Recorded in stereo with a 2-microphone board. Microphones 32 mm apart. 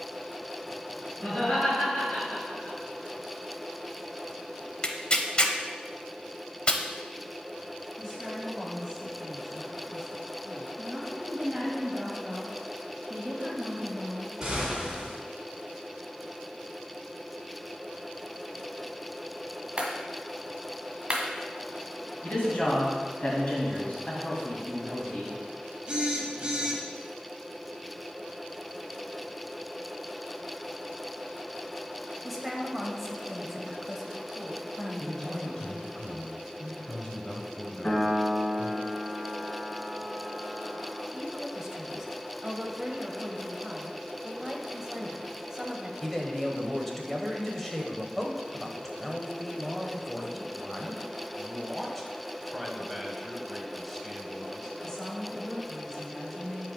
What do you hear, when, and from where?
1.2 s laughter: 35° left (ahead or behind), 3 m; by 2.8 s 50° left (ahead or behind), 3 m
4.8 s tearing paper: 35° left (ahead or behind), 0.7 m
8.0 s a woman speaking: 15° left (ahead or behind), 3 m
10.8 s a woman speaking: 5° right (ahead or behind), 1.3 m
14.4 s an explosion: 20° right (ahead or behind), 2.5 m
19.8 s a clap: 35° right (ahead or behind), 1.7 m
22.2 s a woman speaking: 45° left (ahead or behind), 2 m
25.9 s a phone buzzing: 30° right (ahead or behind), 1.2 m
32.2 s a woman speaking: centre (ahead or behind), 1.0 m
35.0 s a man speaking: 25° left (ahead or behind), 0.9 m
37.8 s a piano: 35° left (ahead or behind), 3 m
41.1 s a woman speaking: 15° right (ahead or behind), 1.0 m
46.0 s a man speaking: 10° left (ahead or behind), 0.9 m
51.4 s a man speaking: centre (ahead or behind), 1.3 m
54.8 s a woman speaking: 20° left (ahead or behind), 1.4 m